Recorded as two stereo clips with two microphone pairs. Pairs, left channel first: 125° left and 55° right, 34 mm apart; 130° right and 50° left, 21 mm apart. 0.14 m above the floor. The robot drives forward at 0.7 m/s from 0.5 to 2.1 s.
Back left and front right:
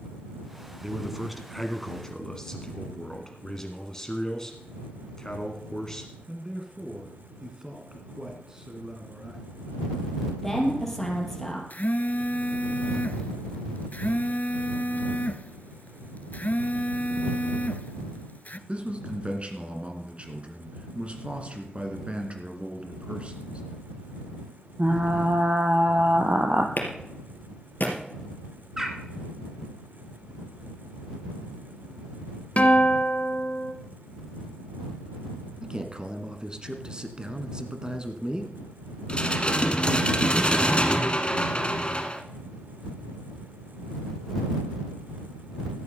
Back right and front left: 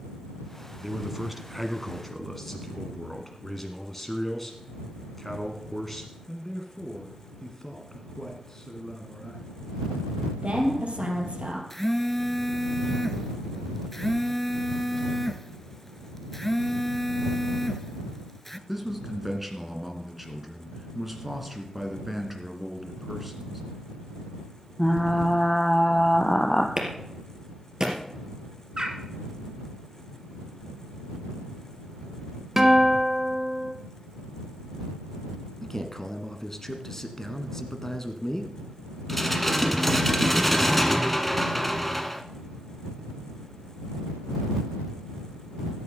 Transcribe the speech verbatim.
They were the first agriculturalists of the Old World, raising all the cereals, cattle, horse. And therefore, he thought to quite so loud. Then a silence fell. This was conventional among the children and was fostered by the banter of older persons. Uh... I can't call him off his trip to sit down and sympathize with me.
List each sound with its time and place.
0.8 s a man speaking: 5° left, 1.1 m; by 6.1 s 175° left, 1.1 m
6.3 s a man speaking: 85° right, 1.5 m
10.4 s a woman speaking: 45° left, 3.5 m
11.7 s a phone buzzing: 155° left, 0.6 m
18.7 s a man speaking: 30° right, 1.7 m
24.8 s frying: 70° right, 1.2 m
26.8 s a clap: 105° left, 3 m
28.8 s a bird: 15° left, 1.4 m
32.6 s a guitar: 115° left, 1.1 m
35.6 s a man speaking: 90° right, 1.3 m
39.1 s dishes clattering: 155° left, 1.1 m